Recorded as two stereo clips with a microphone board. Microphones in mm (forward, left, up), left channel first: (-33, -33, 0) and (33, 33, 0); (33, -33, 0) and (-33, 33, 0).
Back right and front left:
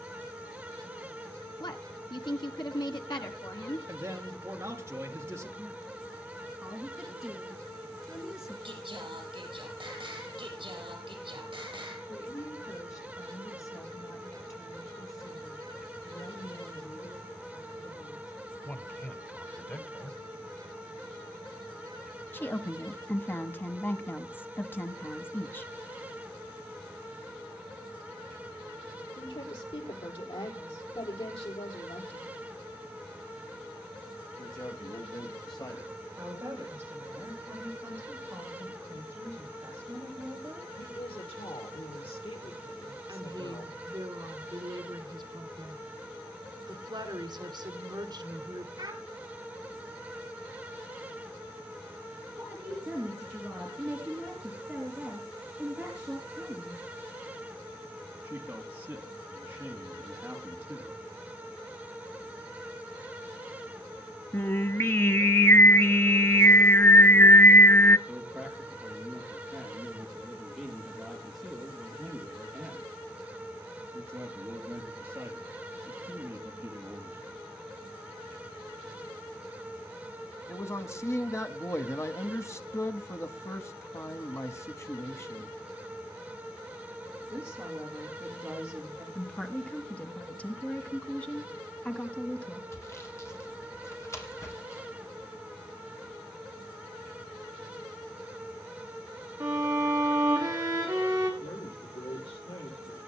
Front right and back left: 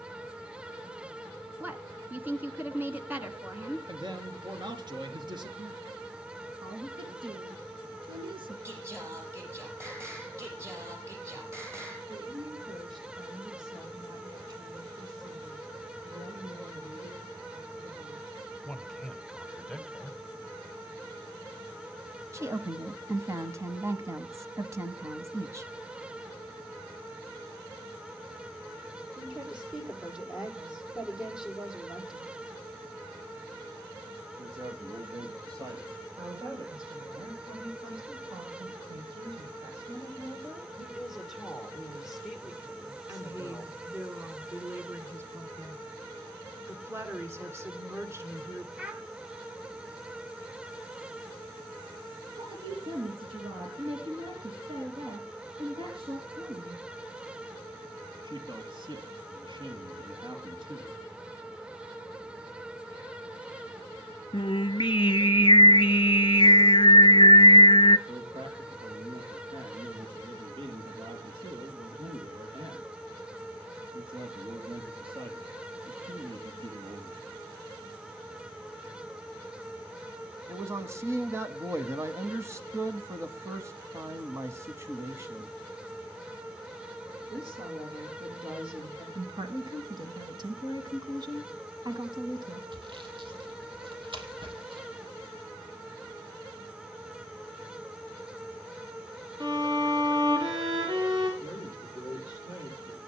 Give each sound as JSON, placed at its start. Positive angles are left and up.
{"t": 1.6, "sound": "a woman speaking", "azimuth_deg": -160, "distance_m": 1.9}
{"t": 3.9, "sound": "a man speaking", "azimuth_deg": 105, "distance_m": 3.0}
{"t": 6.6, "sound": "a woman speaking", "azimuth_deg": 130, "distance_m": 3.0}
{"t": 8.7, "sound": "singing", "azimuth_deg": 75, "distance_m": 5.0}
{"t": 12.1, "sound": "a woman speaking", "azimuth_deg": 175, "distance_m": 5.0}
{"t": 18.6, "sound": "a man speaking", "azimuth_deg": -110, "distance_m": 1.4}
{"t": 22.3, "sound": "a woman speaking", "azimuth_deg": 170, "distance_m": 1.3}
{"t": 29.2, "sound": "a woman speaking", "azimuth_deg": -150, "distance_m": 8.0}
{"t": 34.4, "sound": "a man speaking", "azimuth_deg": 180, "distance_m": 8.0}
{"t": 36.2, "sound": "a woman speaking", "azimuth_deg": 110, "distance_m": 9.5}
{"t": 40.8, "sound": "a woman speaking", "azimuth_deg": -140, "distance_m": 4.5}
{"t": 43.1, "sound": "a woman speaking", "azimuth_deg": 75, "distance_m": 2.0}
{"t": 48.8, "sound": "a child speaking", "azimuth_deg": 65, "distance_m": 1.5}
{"t": 52.4, "sound": "a woman speaking", "azimuth_deg": 120, "distance_m": 4.5}
{"t": 58.2, "sound": "a man speaking", "azimuth_deg": 115, "distance_m": 3.5}
{"t": 64.3, "sound": "singing", "azimuth_deg": -75, "distance_m": 0.8}
{"t": 68.1, "sound": "a man speaking", "azimuth_deg": 130, "distance_m": 4.5}
{"t": 73.9, "sound": "a man speaking", "azimuth_deg": 110, "distance_m": 4.5}
{"t": 80.5, "sound": "a man speaking", "azimuth_deg": 180, "distance_m": 1.3}
{"t": 87.3, "sound": "a woman speaking", "azimuth_deg": 120, "distance_m": 6.5}
{"t": 89.2, "sound": "a woman speaking", "azimuth_deg": 150, "distance_m": 2.5}
{"t": 92.7, "sound": "sawing", "azimuth_deg": 165, "distance_m": 3.0}
{"t": 99.4, "sound": "a violin", "azimuth_deg": 105, "distance_m": 5.0}
{"t": 101.4, "sound": "a man speaking", "azimuth_deg": -160, "distance_m": 7.0}